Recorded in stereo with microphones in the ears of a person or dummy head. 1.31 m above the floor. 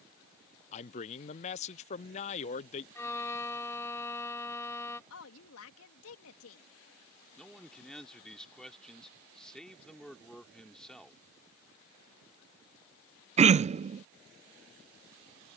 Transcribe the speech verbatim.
I'm bringing the message from Njord that... Oh, you lack dignity. No one can answer these questions save the murderer himself.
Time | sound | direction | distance
0.7 | a man speaking | 30° left (ahead or behind) | ?
3.0 | a violin | 15° left (ahead or behind) | ?
5.1 | a woman speaking | 80° left | ?
7.4 | a man speaking | 5° left (ahead or behind) | ?
13.4 | throat clearing | 35° right (ahead or behind) | ?